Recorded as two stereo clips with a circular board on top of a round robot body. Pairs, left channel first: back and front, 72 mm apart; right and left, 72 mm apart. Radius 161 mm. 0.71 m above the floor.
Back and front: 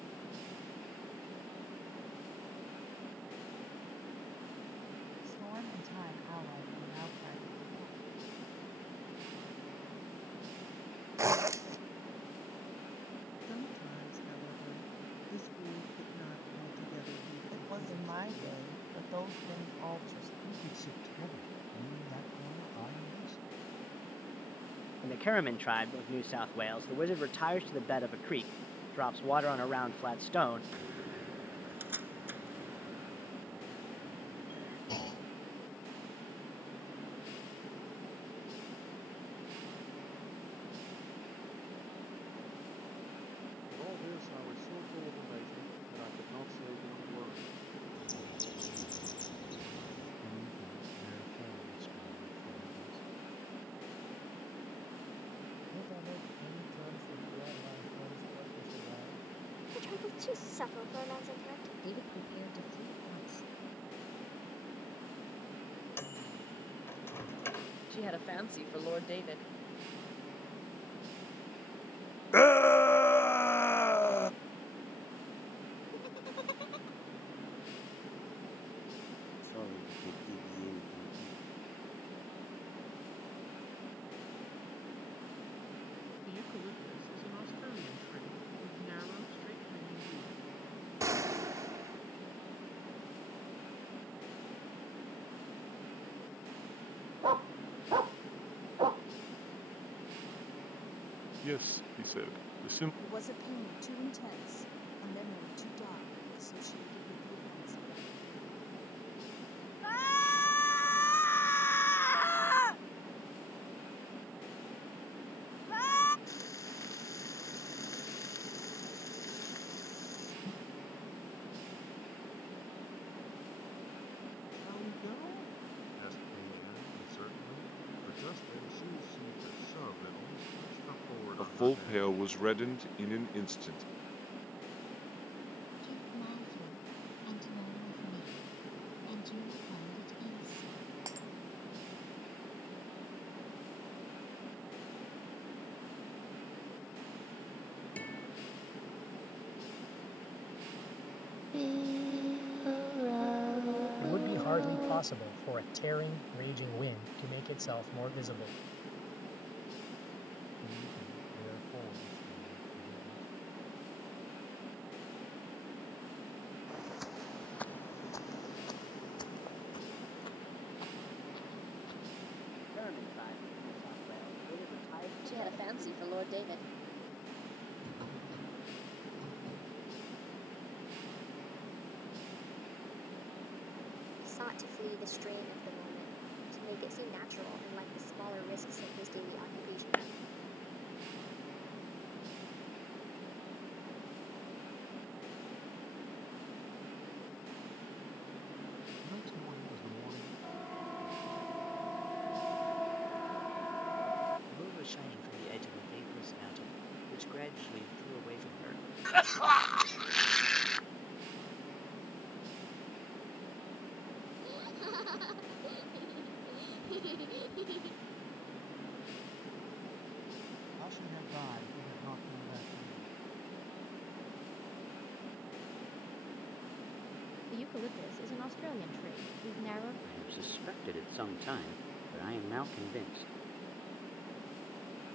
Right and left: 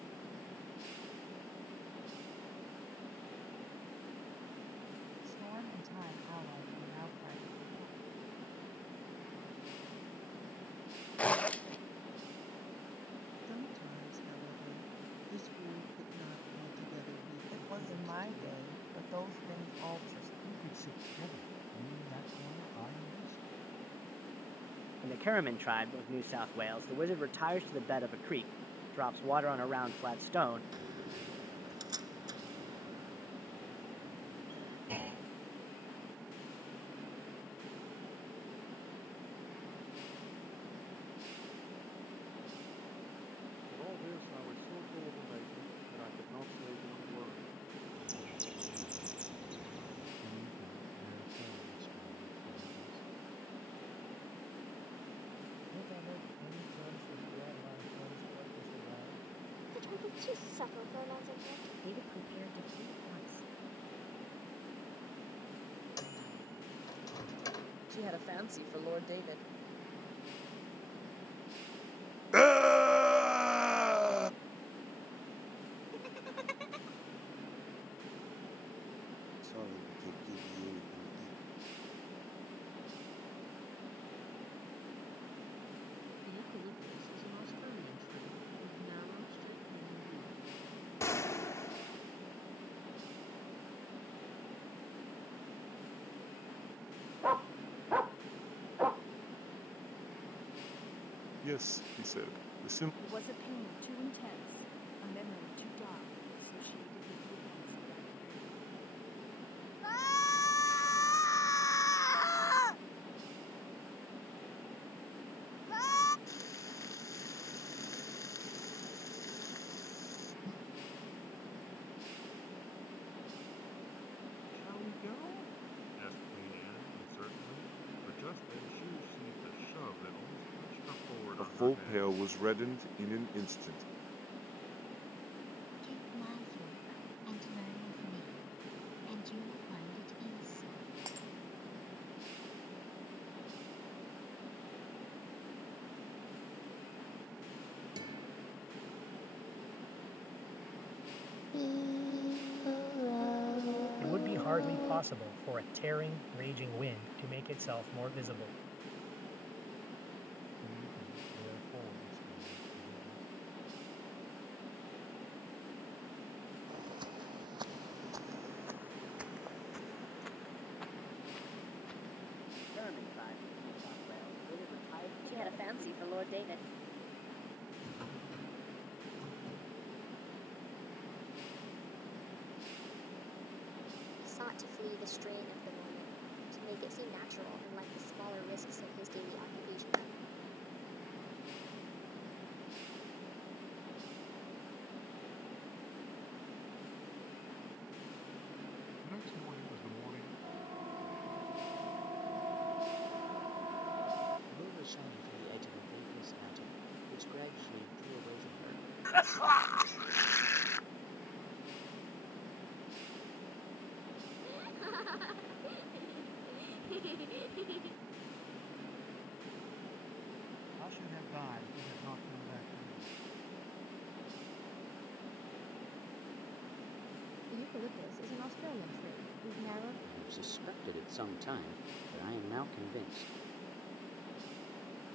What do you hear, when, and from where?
5.2 s a woman speaking: 50° left
11.2 s a zipper: 25° right
13.5 s a woman speaking: 125° left
17.5 s a woman speaking: 40° left
20.4 s a man speaking: 145° right
25.0 s a man speaking: 120° left
30.7 s a door slam: 65° left
34.9 s a clunk: 155° left
43.7 s a man speaking: 35° left
48.0 s a bird: 165° left
50.2 s a man speaking: 95° left
55.7 s a man speaking: 45° left
59.7 s a woman speaking: 85° left
61.8 s a woman speaking: 150° left
66.0 s a microwave: 120° right
67.9 s a woman speaking: 110° left
72.3 s a shout: 160° left
75.9 s laughter: 175° right
79.4 s a man speaking: 125° left
86.3 s a woman speaking: 75° left
91.0 s a gunshot: 45° right
97.2 s a dog barking: 20° left
101.4 s a man speaking: 60° left
103.0 s a woman speaking: 155° right
109.8 s a shout: 125° right
116.3 s frying: 135° right
120.4 s a snare drum: 80° left
124.5 s a man speaking: 150° right
131.4 s a man speaking: 105° left
135.8 s a woman speaking: 170° right
141.1 s breaking glass: 45° left
148.0 s a guitar: 110° left
151.5 s singing: 75° right
154.0 s a man speaking: 150° left
160.6 s a man speaking: 125° left
166.7 s footsteps: 80° left; by 172.4 s 165° right
172.5 s a man speaking: 145° right
175.2 s a woman speaking: 30° left
177.8 s a drawer: 10° left
184.2 s a woman speaking: 50° left
189.9 s a clap: 115° left
199.0 s a man speaking: 15° left
200.4 s a siren: 85° left; by 204.4 s 110° left
204.5 s a man speaking: 100° left
209.1 s a cough: 100° right
214.4 s laughter: 25° left
220.8 s a man speaking: 30° left
227.5 s a woman speaking: 95° left
230.0 s a man speaking: 70° left